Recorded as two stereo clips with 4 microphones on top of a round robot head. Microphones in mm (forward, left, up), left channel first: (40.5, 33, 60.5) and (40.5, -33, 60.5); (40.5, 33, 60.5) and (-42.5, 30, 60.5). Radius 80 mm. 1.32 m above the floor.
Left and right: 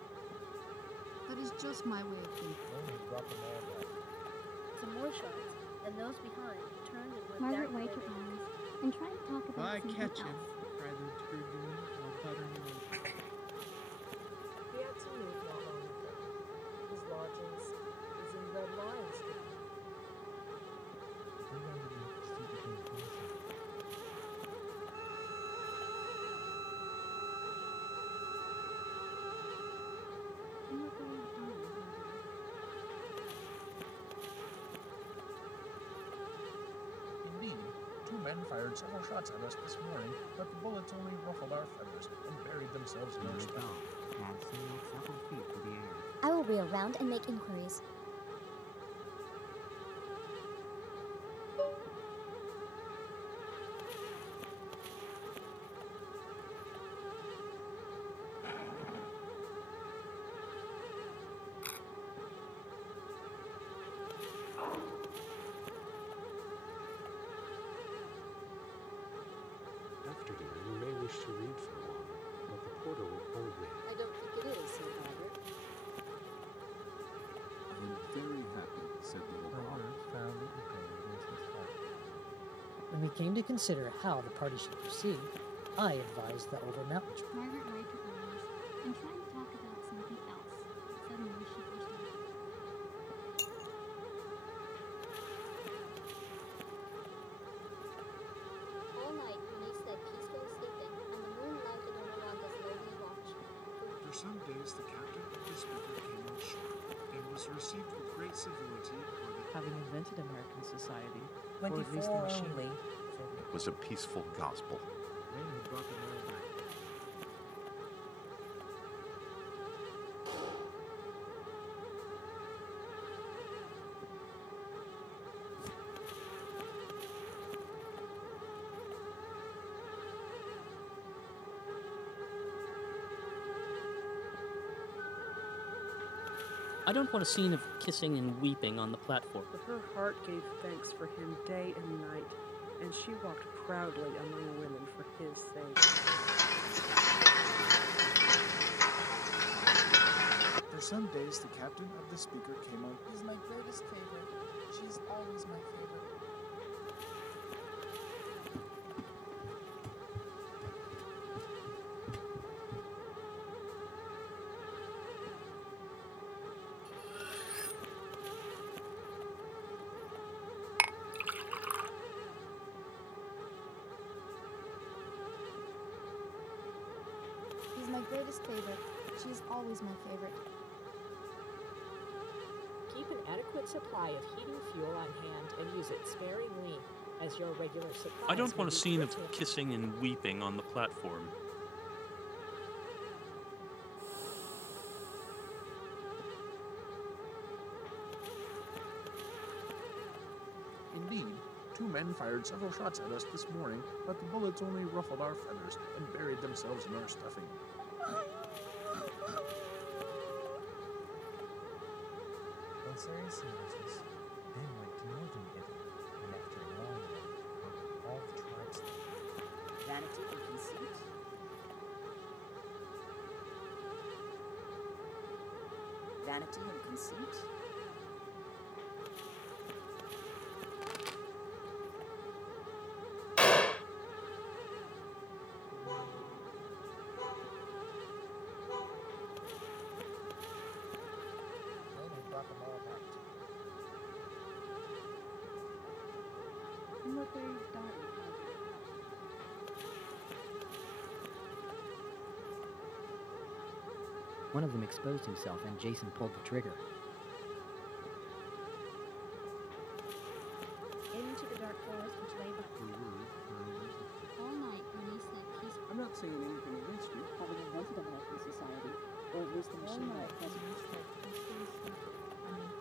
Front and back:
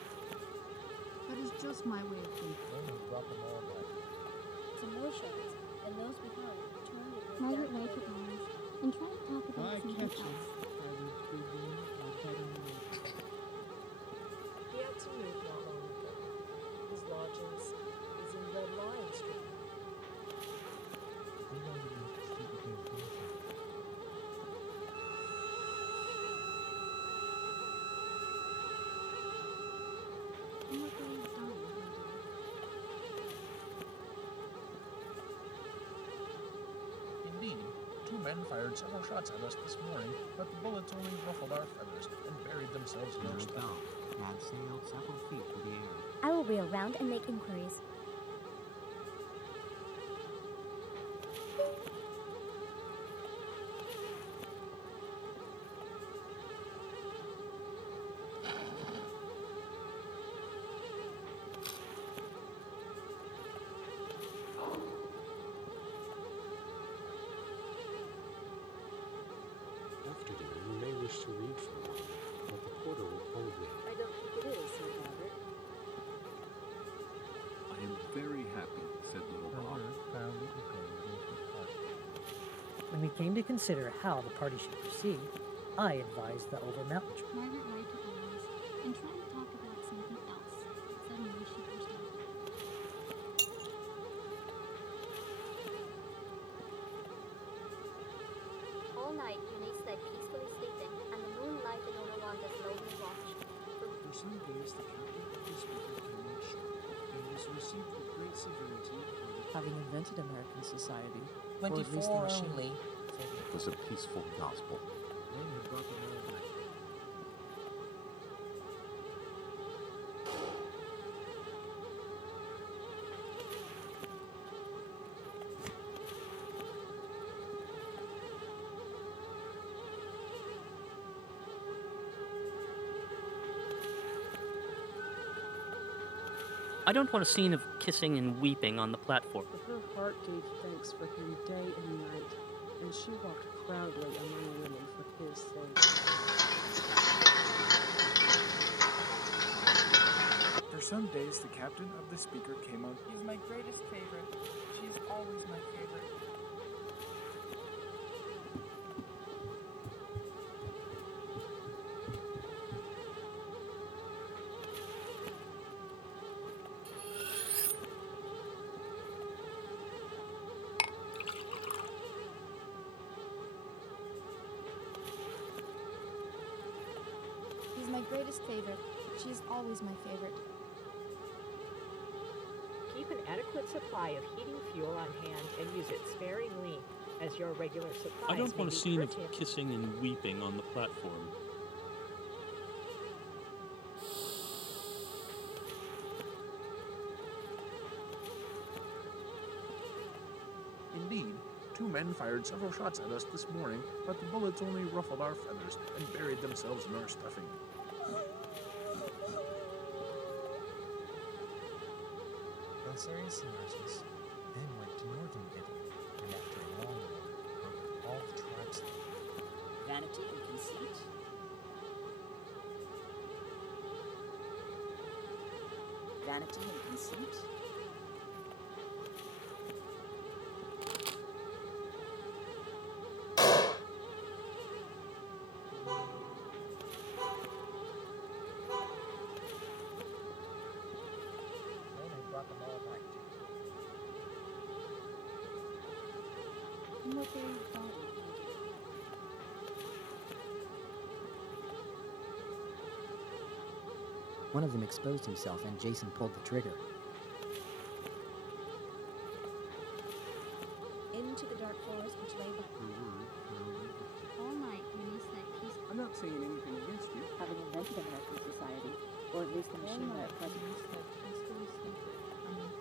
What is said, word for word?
That is just my way of thinking. Some more shots, and those behind turned and went Margaret waved her arms and tried to talk about I something catch else. Him, cried the Tribune while puttering away. He had to move not long ago. His lodgings is in Red Lion Street. Indeed, two men fired several shots at us this morning, but the bullets only ruffled our feathers and buried themselves in our stomach. I will wheel around and make inquiries. After dinner, you may wish to read for a while, but the porter will probably... I don't think it is, Sir Robert. I am very happy, said little Bob. When we came to consider how the party should proceed, I advised the over mountain trip. Margaret waved her arms and tried to talk about something else. Suddenly she burst out. All night, Eunice lay peacefully sleeping, and the moon lighted on Yolanda's lonely watch. For some days, the captain of the speaker came on shore, and was received with great civility for the... Having invented American society, twenty-four only. It was a peaceful gospel. Rain had brought them all back. I don't want a scene of kissing and weeping on the platform. But her heart gave thanks for him day and night, and she walked proudly among women for his sake. For some days, the captain of the speaker came on. She's my greatest favorite. She's always my favorite. My greatest favorite. She is always my favorite. Keep an adequate supply of heating fuel on hand and use it sparingly, as your regular supply. I don't want a scene of kissing and weeping on the platform. Indeed, two men fired several shots at us this morning, but the bullets only ruffled our feathers and buried themselves in our stuffing. Belisarius and Narcissus then went to northern Italy, and after a long war, conquered all the tribes there. Vanity and conceit. Vanity and conceit. One of them exposed himself, and Jason pulled the trigger. Into the dark forest which lay behind. All night, Eunice lay peaceful. I'm not saying anything against you. Having invented American society, or at least the machine at present.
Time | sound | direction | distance
1.3 | a woman speaking | 60° right | ?
2.7 | a man speaking | straight behind | ?
4.8 | a woman speaking | 20° right | ?
7.4 | a woman speaking | 20° left | ?
9.6 | a woman speaking | straight ahead | ?
12.9 | dishes clattering | 35° right | ?
14.7 | a woman speaking | 155° right | ?
21.4 | a man speaking | 85° right | ?
24.9 | a violin | 140° right | ?
30.7 | a woman speaking | 145° left | ?
37.2 | a man speaking | 130° right | ?
43.2 | a man speaking | 150° left | ?
46.2 | a woman speaking | 65° right | ?
51.6 | dishes clattering | 20° left | ?
58.4 | a zipper | 155° left | ?
61.6 | a camera shutter | 25° left | ?
64.6 | a clunk | 25° left | ?
70.0 | a man speaking | 175° right | ?
73.9 | a woman speaking | 65° right | ?
77.7 | a man speaking | 75° left | ?
79.5 | a man speaking | 75° right | ?
82.9 | a man speaking | 110° right | ?
87.3 | a woman speaking | straight behind | ?
93.4 | breaking glass | 140° left | ?
99.0 | a woman speaking | 110° left | ?
104.0 | a man speaking | 5° right | ?
109.5 | a woman speaking | 165° left | ?
111.6 | a woman speaking | 155° left | ?
113.4 | a man speaking | 5° left | ?
115.3 | a man speaking | 160° right | ?
120.2 | a gunshot | 130° right | ?
125.6 | tearing paper | 105° left | ?
131.6 | a flute | 165° right | ?
135.0 | a flute | 50° left | ?
136.9 | a man speaking | 110° left | ?
139.5 | a woman speaking | 30° right | ?
145.8 | a chime | 50° left | ?
150.7 | a man speaking | 65° left | ?
153.1 | a woman speaking | 75° left | ?
158.6 | a cupboard door | 10° right | ?
166.8 | cutlery clinking | 170° right | ?
170.8 | a clink | 25° right | ?
177.8 | a woman speaking | 135° right | ?
182.9 | a woman speaking | 100° right | ?
188.3 | a man speaking | 5° right | ?
194.0 | frying | 150° right | ?
200.9 | a man speaking | 125° right | ?
207.8 | crying | 15° right | ?
212.8 | a man speaking | 145° left | ?
219.8 | a man speaking | 145° right | ?
226.2 | a man speaking | 50° left | ?
230.8 | a pop | 175° right | ?
233.4 | a gunshot | 25° left | ?
235.7 | a car horn | 135° left | ?
241.9 | a man speaking | 80° right | ?
247.0 | a woman speaking | 165° left | ?
254.5 | a man speaking | 155° right | ?
261.1 | a woman speaking | 165° right | ?
262.8 | a man speaking | 155° left | ?
264.4 | a woman speaking | 85° right | ?
265.9 | a man speaking | 55° left | ?
267.4 | a woman speaking | 110° left | ?
269.8 | a woman speaking | 140° right | ?